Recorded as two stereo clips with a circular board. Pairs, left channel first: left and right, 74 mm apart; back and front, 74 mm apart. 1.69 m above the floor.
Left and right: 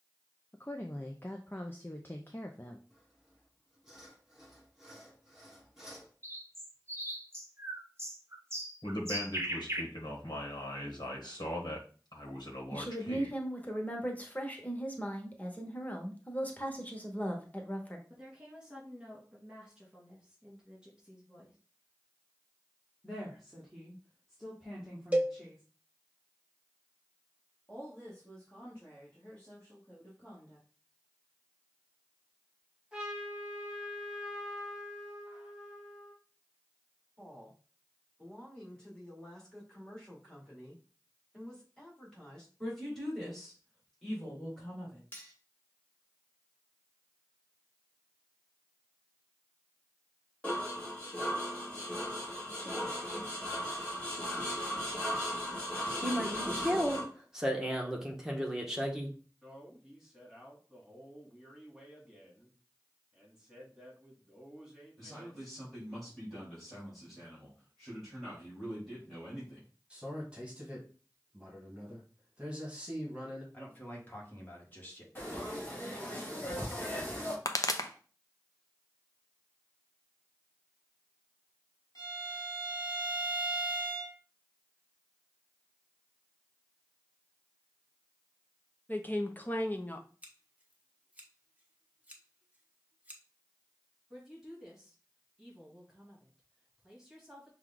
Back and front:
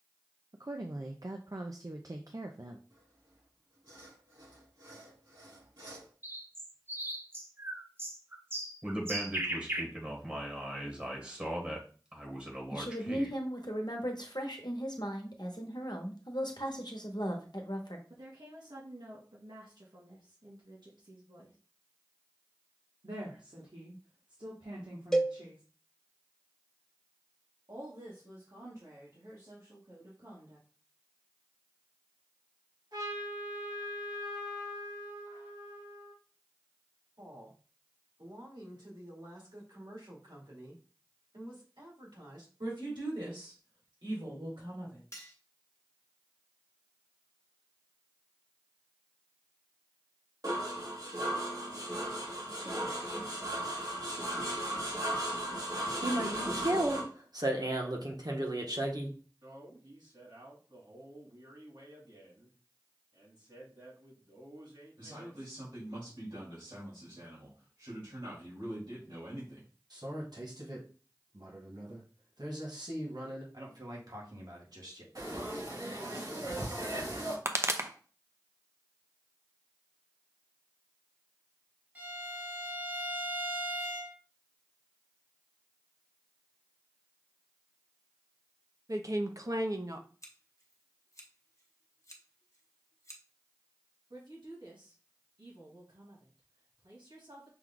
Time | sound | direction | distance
0.5 | a woman speaking | 30° left | 0.5 m
2.9 | sawing | 5° right | 4 m
6.2 | a bird | 50° right | 0.7 m
8.8 | a man speaking | 70° left | 1.2 m
12.7 | a woman speaking | 160° left | 1.0 m
18.1 | a woman speaking | 10° right | 2.5 m
23.0 | a woman speaking | straight ahead | 1.3 m
25.1 | a cowbell | 110° right | 1.3 m
27.7 | a woman speaking | 20° left | 1.6 m
32.9 | a trumpet | 10° right | 2 m
37.2 | a woman speaking | 10° left | 2.5 m
42.6 | a woman speaking | 5° left | 2 m
45.1 | cutlery clinking | 145° left | 1.2 m
50.4 | dishes clattering | 20° left | 1.6 m
56.0 | a man speaking | 5° right | 1.2 m
59.4 | a man speaking | 5° right | 2.5 m
65.0 | a man speaking | 5° left | 3 m
69.9 | a man speaking | 15° right | 1.7 m
73.5 | a man speaking | 25° left | 1.6 m
75.2 | frying | 25° left | 3 m
77.5 | a pop | 55° left | 0.6 m
82.0 | a violin | 60° left | 1.5 m
88.9 | a woman speaking | 30° left | 0.7 m
90.2 | scissors | 150° right | 0.9 m
94.1 | a woman speaking | 5° right | 2.5 m